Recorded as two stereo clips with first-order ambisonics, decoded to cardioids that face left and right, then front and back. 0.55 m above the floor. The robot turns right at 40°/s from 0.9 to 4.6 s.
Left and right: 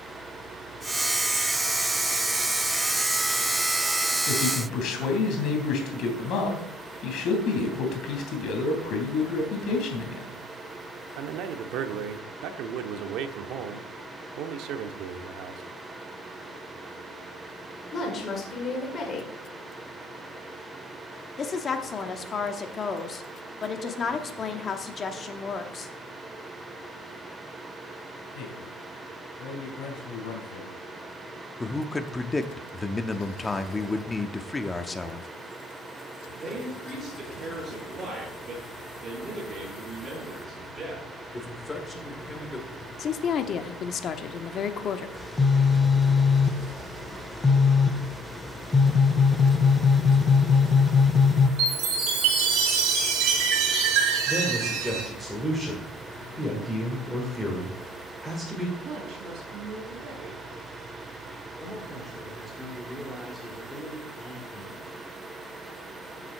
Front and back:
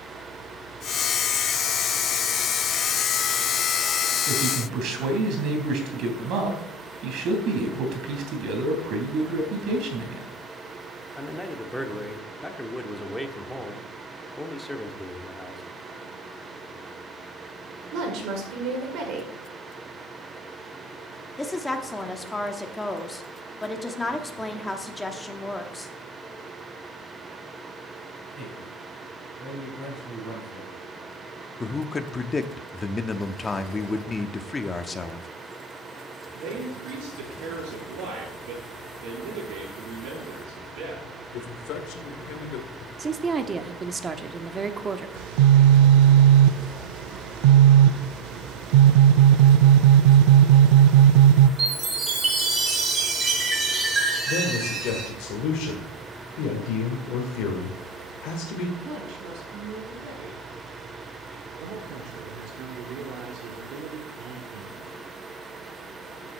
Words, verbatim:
If he can persuade his neighbors to give them up, he should be able to piece together a pretty good reputation again. On the night of the burglary, Doctor Wood was away from home. Only servants were in the house. Lunch must be nearly ready. This is excellent as far as it goes, but it does not explain how suggestion works. Who could predict the minimum time we would need to free ourselves? They increase the cares of life, but they mitigate the remembrance of death. If infection beginning to... Since the idea had been started in the very quarter. Then the suggested solution, the idea or theory, has to be touched.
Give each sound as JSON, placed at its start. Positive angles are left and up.
{"t": 4.3, "sound": "a man speaking", "azimuth_deg": 125, "distance_m": 3.0}
{"t": 11.2, "sound": "a man speaking", "azimuth_deg": -85, "distance_m": 0.9}
{"t": 17.9, "sound": "a woman speaking", "azimuth_deg": 150, "distance_m": 2.0}
{"t": 21.4, "sound": "a woman speaking", "azimuth_deg": 70, "distance_m": 0.9}
{"t": 28.4, "sound": "a man speaking", "azimuth_deg": 110, "distance_m": 3.0}
{"t": 31.6, "sound": "a man speaking", "azimuth_deg": 35, "distance_m": 0.6}
{"t": 36.3, "sound": "a man speaking", "azimuth_deg": -160, "distance_m": 7.5}
{"t": 41.3, "sound": "a man speaking", "azimuth_deg": 15, "distance_m": 1.8}
{"t": 43.0, "sound": "a woman speaking", "azimuth_deg": 120, "distance_m": 0.7}
{"t": 45.2, "sound": "a phone buzzing", "azimuth_deg": 170, "distance_m": 0.6}
{"t": 51.6, "sound": "a chime", "azimuth_deg": -105, "distance_m": 5.5}
{"t": 54.3, "sound": "a man speaking", "azimuth_deg": 0, "distance_m": 2.0}
{"t": 58.8, "sound": "a woman speaking", "azimuth_deg": -140, "distance_m": 4.5}
{"t": 61.6, "sound": "a man speaking", "azimuth_deg": 180, "distance_m": 1.7}